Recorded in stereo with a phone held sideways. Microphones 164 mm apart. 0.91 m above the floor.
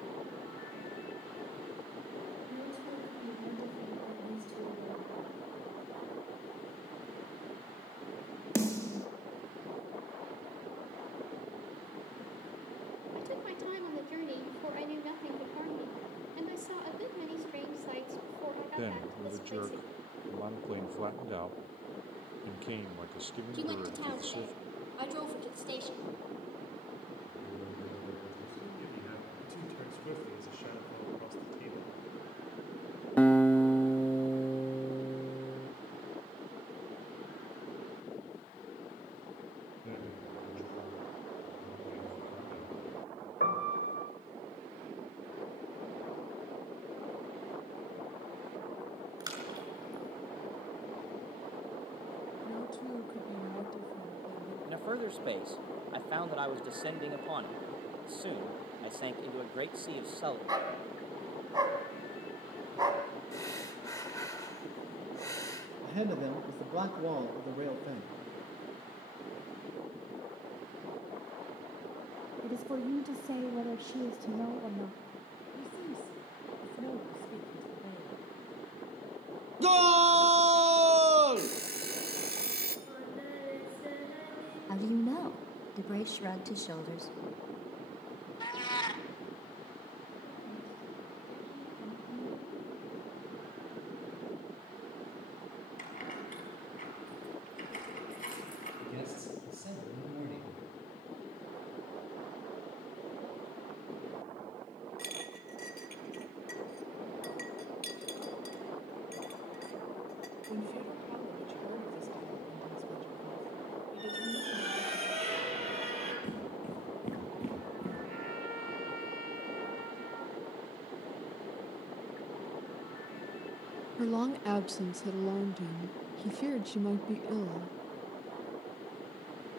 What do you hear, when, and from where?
2.5 s a woman speaking: 80° right, 5.5 m; by 5.2 s 65° right (ahead or behind), 4.5 m
8.6 s a snare drum: 15° left (ahead or behind), 1.9 m
13.2 s a woman speaking: 50° right (ahead or behind), 2.5 m
18.8 s a man speaking: 35° right (ahead or behind), 0.8 m
23.5 s a woman speaking: 30° right (ahead or behind), 3 m
27.3 s a man speaking: 15° left (ahead or behind), 8.5 m
29.4 s a man speaking: 65° left (ahead or behind), 4 m
33.2 s a guitar: 10° left (ahead or behind), 0.9 m
39.8 s a man speaking: 55° left (ahead or behind), 9.5 m
43.4 s a piano: 80° left, 4.5 m
49.2 s a splash: 25° right (ahead or behind), 7 m
52.5 s a woman speaking: 25° left (ahead or behind), 1.5 m
54.7 s a man speaking: 30° right (ahead or behind), 0.5 m
60.5 s a dog barking: 25° right (ahead or behind), 3 m
63.3 s breathing: 20° left (ahead or behind), 2.5 m
65.8 s a man speaking: 45° right (ahead or behind), 1.4 m
72.4 s a woman speaking: 25° right (ahead or behind), 1.2 m
75.5 s a woman speaking: 25° left (ahead or behind), 1.3 m
79.6 s a shout: 40° right (ahead or behind), 0.7 m
81.4 s an alarm clock: 75° right (ahead or behind), 1.2 m
82.9 s singing: 10° right (ahead or behind), 6 m
84.7 s a woman speaking: 20° left (ahead or behind), 1.3 m
88.4 s a cat meowing: 25° left (ahead or behind), 1.3 m
90.2 s a woman speaking: 80° left, 5 m
95.8 s keys jangling: 55° left (ahead or behind), 6 m
98.8 s a man speaking: 70° right (ahead or behind), 5.5 m
105.0 s a clink: 70° left (ahead or behind), 2.0 m
110.5 s a woman speaking: 40° right (ahead or behind), 4 m
114.0 s a squeak: 40° right (ahead or behind), 7 m
116.2 s footsteps: 55° left (ahead or behind), 4.5 m; by 118.0 s 40° left (ahead or behind), 5.5 m
118.1 s a trumpet: 65° left (ahead or behind), 3.5 m
124.0 s a woman speaking: centre (ahead or behind), 0.5 m